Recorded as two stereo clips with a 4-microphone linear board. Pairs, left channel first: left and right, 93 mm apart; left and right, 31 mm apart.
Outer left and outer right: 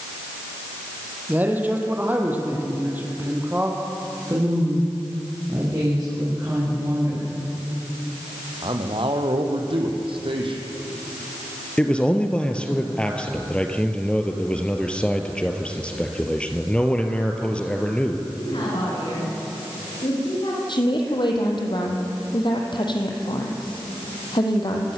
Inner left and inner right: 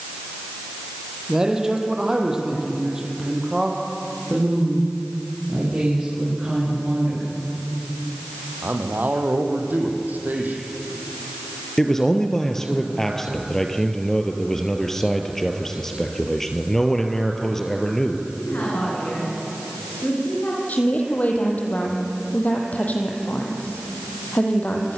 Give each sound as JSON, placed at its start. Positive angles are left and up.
{"t": 1.3, "sound": "a man speaking", "side_deg": -20, "distance_m": 4.0}
{"t": 4.3, "sound": "a woman speaking", "side_deg": -25, "distance_m": 9.5}
{"t": 8.6, "sound": "a man speaking", "side_deg": -70, "distance_m": 3.5}
{"t": 11.8, "sound": "a man speaking", "side_deg": 10, "distance_m": 2.0}
{"t": 18.4, "sound": "a woman speaking", "side_deg": 70, "distance_m": 9.5}
{"t": 20.7, "sound": "a woman speaking", "side_deg": 55, "distance_m": 4.0}